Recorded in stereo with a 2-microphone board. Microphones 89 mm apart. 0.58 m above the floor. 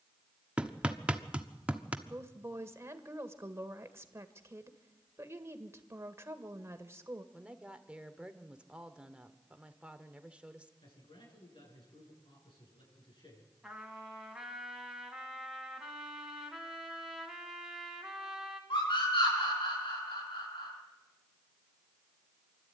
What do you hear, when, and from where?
0.6 s hammering: 15° right (ahead or behind), 1.2 m
2.0 s a woman speaking: 30° right (ahead or behind), 1.8 m
7.3 s a woman speaking: 15° right (ahead or behind), 1.4 m
10.8 s a man speaking: 65° left (ahead or behind), 8.5 m
13.6 s a trumpet: 5° right (ahead or behind), 3.5 m
18.7 s a scream: 65° left (ahead or behind), 5.5 m